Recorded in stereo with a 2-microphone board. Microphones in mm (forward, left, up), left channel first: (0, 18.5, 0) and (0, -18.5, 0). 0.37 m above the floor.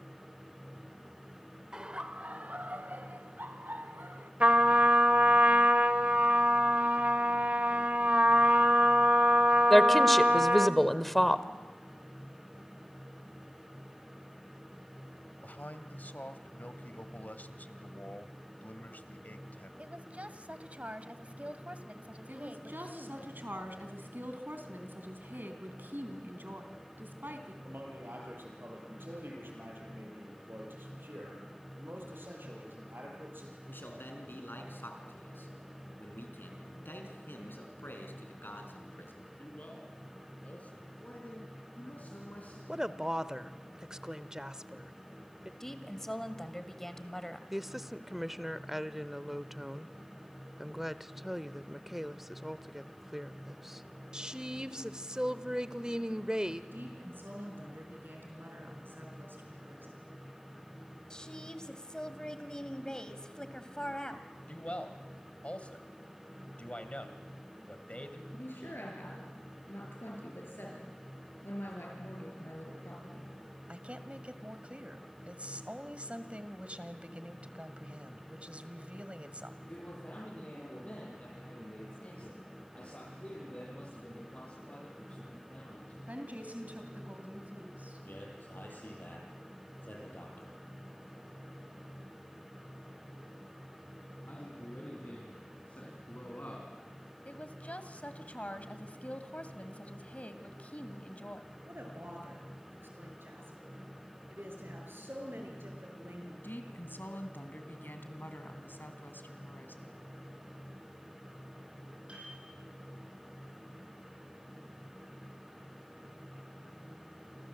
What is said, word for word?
Their kinship was visible in the fob. Behind the soft, milky opalescence of the wall glimmers the egg temple. It was just such a charge as a skilled horseman such as Haig. It was just such a charge as a skilled horseman such as Haig would keenly enjoy, despite the... Among the objects of public utility which magic may be employed to secure, the most essential is an adequate security. We shall then be like Socrates, when we can dictate hymns of praise to the gods in prison. What a bother, exclaimed Jasper. Deep and sullen Thunder began to mutter. The assistant commissioner added in a low tone, I'm glad to tell you that Michaelis is altogether clear of this. Sheaves of silvery gleaming rays. Deep and sullen Thunder began to mutter on the southwestern horizon. Sheaves of silvery gleaming rays flicker far out. Do well. Also, do I know what they do? You sure I have. Not twenty, but seven. When my wife Muriel and I were talking. I can't make it more clear. It's only something which I am beginning to comprehend, which is revealing itself. We were founded in an event that having made its exit. I saw clearly that it must have been the classified person who found it. Then Jason took the golden fleece. Yes, I see that, said the doctor. I'm really set to blow up. It was just such a charge as a skilled horseman such as Haig would keenly enjoy. What a bother, exclaimed Jasper. It is to have so many different wings. Deep and sullen Thunder began to mutter on the southwestern horizon.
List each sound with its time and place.
1.7 s laughter: 20° right (ahead or behind), 1.0 m; by 4.3 s 70° right (ahead or behind), 3 m
4.4 s a trumpet: 45° right (ahead or behind), 1.0 m
9.7 s a woman speaking: 5° left (ahead or behind), 1.1 m
15.4 s a man speaking: 55° left (ahead or behind), 1.6 m
19.8 s a woman speaking: 40° right (ahead or behind), 1.7 m
22.3 s a woman speaking: 65° right (ahead or behind), 4 m
27.6 s a man speaking: 80° right, 8.5 m
33.7 s a man speaking: 75° left (ahead or behind), 5 m
39.4 s a man speaking: 45° left (ahead or behind), 5 m
41.0 s a man speaking: 50° left (ahead or behind), 3.5 m
42.7 s a woman speaking: 20° right (ahead or behind), 0.9 m
45.6 s a woman speaking: 10° left (ahead or behind), 2 m
47.5 s a woman speaking: 10° right (ahead or behind), 0.8 m
54.1 s a woman speaking: 25° right (ahead or behind), 1.0 m
56.7 s a woman speaking: 75° right (ahead or behind), 5 m
61.1 s a woman speaking: 20° left (ahead or behind), 2.5 m
64.5 s a man speaking: 40° left (ahead or behind), 2.5 m
68.3 s a woman speaking: 80° left, 5.5 m
73.7 s a woman speaking: 35° right (ahead or behind), 1.8 m
79.6 s a man speaking: 45° left (ahead or behind), 9.5 m
86.1 s a woman speaking: 50° right (ahead or behind), 3 m
88.0 s a man speaking: 60° left (ahead or behind), 9.5 m
94.3 s a man speaking: 55° left (ahead or behind), 4.5 m
97.2 s a woman speaking: 40° left (ahead or behind), 2 m
101.7 s a woman speaking: 80° right, 7 m
106.4 s a woman speaking: 70° left (ahead or behind), 3 m
112.1 s a piano: 35° right (ahead or behind), 9.5 m